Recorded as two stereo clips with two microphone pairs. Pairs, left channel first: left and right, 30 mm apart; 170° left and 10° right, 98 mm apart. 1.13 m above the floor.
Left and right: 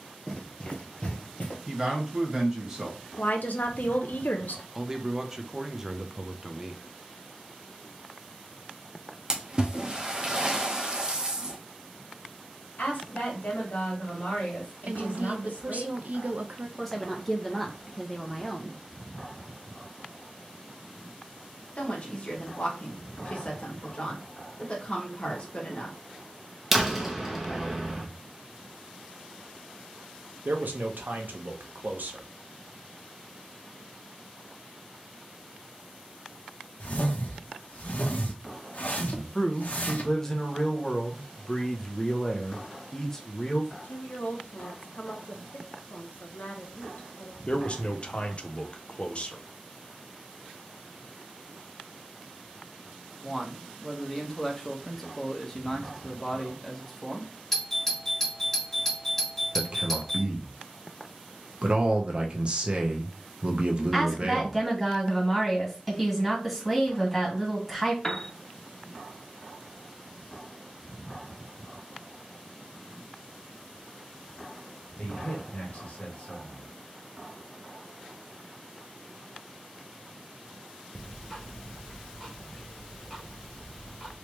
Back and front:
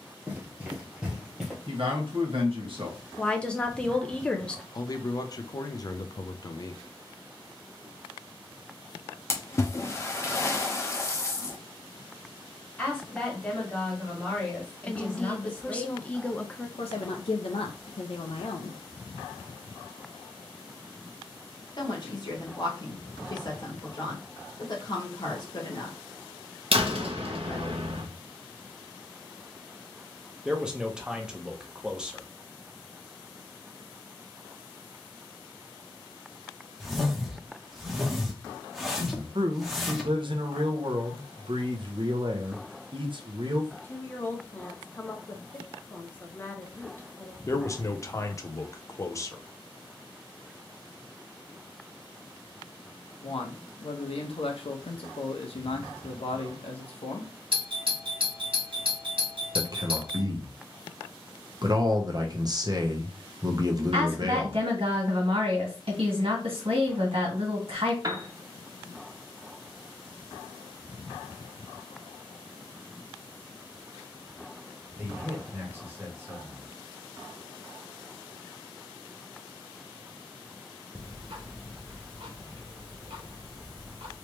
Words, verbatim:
He vowed to avenge himself. Why does not the old eagerness? All the Brewux recordings are in the public domain. Ask that demagogue of a Marius. And it is not the personal ego occur. Of course, I would not give them up because they were my own. So much easier than walking, she said to Uncle John, but the common car is good enough. There was no time to look closer. Prue, who lives in a real world, breathes real air, eats real... Two-year-old plants come up with thick clumps of matted root. There was no time to look closer. One, whether the intellectual principle is united to the body as its form? That cannot be. But all that I can say will be of little avail. Ask that demagogue of a Marius if he is not the slave of that little type. They hit, Maxie said so.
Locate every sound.
0.3 s running footsteps: 45° left, 1.4 m; by 1.6 s 75° left, 1.8 m
1.7 s a man speaking: 25° right, 1.6 m
3.2 s a woman speaking: 90° left, 0.7 m
4.8 s a man speaking: 160° right, 0.6 m
9.3 s a splash: 145° right, 0.8 m
12.8 s a woman speaking: 90° left, 1.9 m
14.9 s a woman speaking: 115° right, 0.5 m
16.8 s a woman speaking: 175° left, 0.6 m
21.8 s a woman speaking: 135° left, 1.5 m
26.7 s a door slam: 10° right, 1.0 m
30.4 s a man speaking: 90° right, 0.8 m
36.8 s a whoosh: 75° left, 0.9 m
39.4 s a man speaking: 15° left, 0.8 m
43.8 s a woman speaking: 100° left, 0.9 m
47.5 s a man speaking: 125° left, 0.6 m
53.2 s a man speaking: 170° left, 1.0 m
57.5 s a doorbell: 10° left, 1.3 m
59.5 s a man speaking: 45° right, 0.9 m
63.9 s a woman speaking: straight ahead, 2.0 m
68.0 s a piano: 20° left, 0.9 m
75.0 s a man speaking: 55° left, 1.4 m
81.0 s ticking: straight ahead, 1.7 m